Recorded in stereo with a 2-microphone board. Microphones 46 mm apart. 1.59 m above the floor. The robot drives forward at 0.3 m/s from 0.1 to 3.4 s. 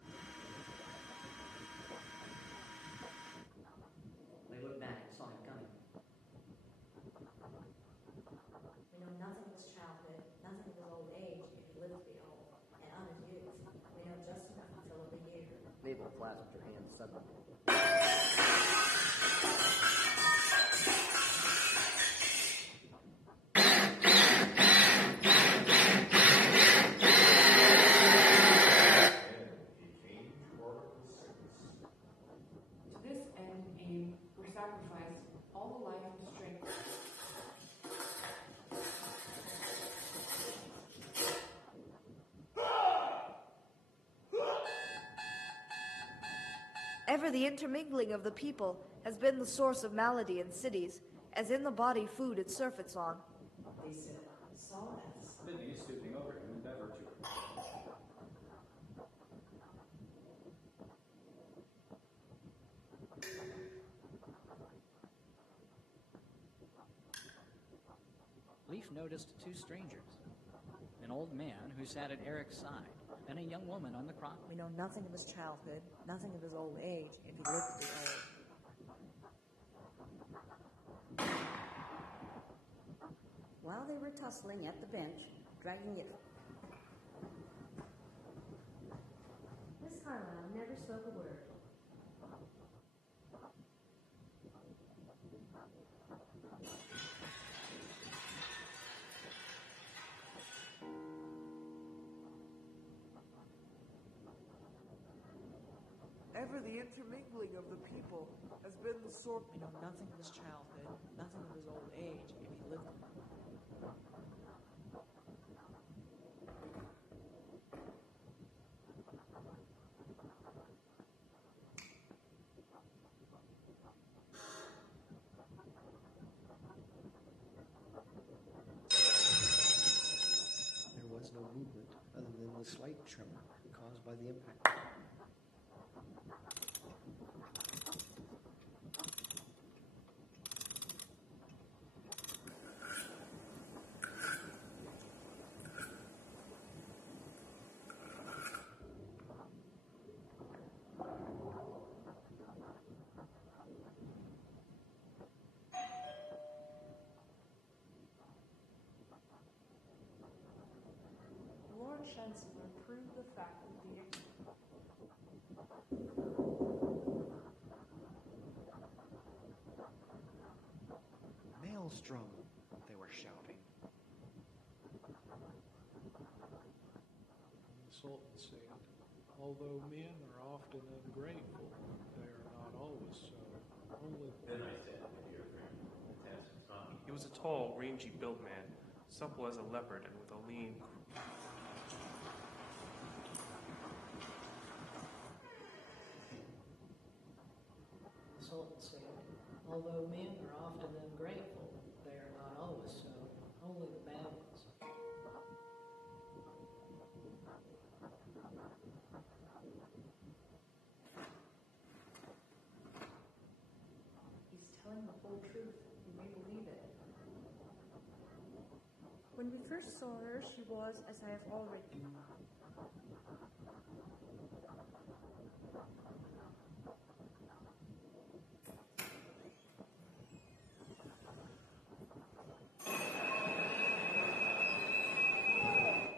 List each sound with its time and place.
4.5 s a man speaking: 40° left (ahead or behind), 4.5 m
8.9 s a woman speaking: 50° left (ahead or behind), 6.5 m
15.8 s a man speaking: 50° right (ahead or behind), 1.6 m
17.7 s breaking glass: 50° right (ahead or behind), 3 m
23.6 s a drill: 25° right (ahead or behind), 1.0 m
29.2 s a man speaking: 55° left (ahead or behind), 6.5 m
32.9 s a woman speaking: 35° left (ahead or behind), 4.5 m
36.6 s writing: 40° left (ahead or behind), 5 m
42.6 s a scream: 85° left, 4 m
44.6 s an alarm clock: 10° right (ahead or behind), 2.5 m
47.1 s a woman speaking: 10° right (ahead or behind), 0.6 m
53.8 s a woman speaking: 45° left (ahead or behind), 5.5 m
55.5 s a man speaking: 30° right (ahead or behind), 3 m
57.2 s a cough: 55° left (ahead or behind), 3.5 m
63.2 s dishes clattering: 15° right (ahead or behind), 5 m
67.1 s crushing: 25° left (ahead or behind), 3 m
68.7 s a man speaking: 10° left (ahead or behind), 0.7 m
74.5 s a woman speaking: 60° right (ahead or behind), 0.7 m
77.5 s a camera shutter: 60° left (ahead or behind), 6 m
81.2 s a gunshot: 30° left (ahead or behind), 2.5 m
83.6 s a woman speaking: 85° right, 1.2 m
86.2 s footsteps: 40° left (ahead or behind), 7 m; by 89.7 s 15° left (ahead or behind), 5 m
89.8 s a woman speaking: 25° right (ahead or behind), 2.5 m
96.6 s a chime: 35° left (ahead or behind), 8.5 m
100.8 s a guitar: 15° left (ahead or behind), 1.6 m
106.3 s a woman speaking: 50° right (ahead or behind), 0.9 m
109.5 s a woman speaking: 5° left (ahead or behind), 1.3 m
116.5 s a thud: 40° left (ahead or behind), 3 m
121.8 s a finger snap: 65° right (ahead or behind), 2 m
124.3 s a buzzer: 25° left (ahead or behind), 5.5 m
128.9 s a bell: 15° right (ahead or behind), 1.5 m
130.9 s a man speaking: 5° left (ahead or behind), 1.3 m
134.7 s a clap: 60° right (ahead or behind), 0.7 m
136.5 s ticking: 30° left (ahead or behind), 0.6 m
142.5 s cutlery clinking: 50° left (ahead or behind), 1.6 m
148.8 s a splash: 25° left (ahead or behind), 2 m
155.6 s a doorbell: 85° left, 6 m
161.7 s a woman speaking: 60° left (ahead or behind), 2 m
164.1 s a snare drum: 5° right (ahead or behind), 1.2 m
165.9 s knocking: 65° right (ahead or behind), 2.0 m
171.5 s a man speaking: 25° left (ahead or behind), 0.9 m
177.7 s a man speaking: 15° right (ahead or behind), 1.2 m
184.5 s a man speaking: 55° left (ahead or behind), 6.5 m
187.1 s a man speaking: 5° right (ahead or behind), 1.5 m
191.1 s frying: 20° left (ahead or behind), 7 m
195.4 s a squeak: 65° left (ahead or behind), 5.5 m
198.2 s a man speaking: 5° right (ahead or behind), 3.5 m
204.8 s a guitar: 40° left (ahead or behind), 7.5 m
211.0 s a drawer: 40° left (ahead or behind), 1.7 m
214.5 s a woman speaking: 35° right (ahead or behind), 4.5 m
219.4 s a woman speaking: 65° left (ahead or behind), 1.2 m
221.9 s a piano: 5° right (ahead or behind), 1.1 m
228.7 s a doorbell: 60° left (ahead or behind), 3 m
232.9 s an alarm: 40° left (ahead or behind), 2.0 m